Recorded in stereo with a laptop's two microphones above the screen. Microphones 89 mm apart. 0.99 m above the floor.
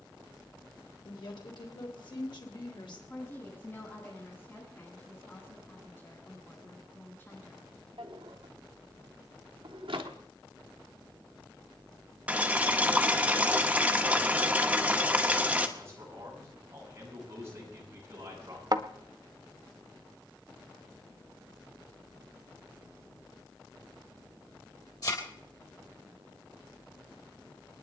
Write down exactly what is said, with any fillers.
And yet it did not seem to be her For he, to no other than her scout friend, was also passenger on board Northern China. For arms, all handle those they individualize properly.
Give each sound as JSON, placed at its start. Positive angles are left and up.
{"t": 1.1, "sound": "a woman speaking", "side_deg": 60, "distance_m": 3.5}
{"t": 3.1, "sound": "a woman speaking", "side_deg": 20, "distance_m": 7.5}
{"t": 8.0, "sound": "a drawer", "side_deg": -80, "distance_m": 1.4}
{"t": 12.3, "sound": "boiling", "side_deg": -15, "distance_m": 1.0}
{"t": 15.8, "sound": "a man speaking", "side_deg": -35, "distance_m": 9.5}
{"t": 18.7, "sound": "a thud", "side_deg": -50, "distance_m": 0.8}
{"t": 25.0, "sound": "a thud", "side_deg": 45, "distance_m": 3.5}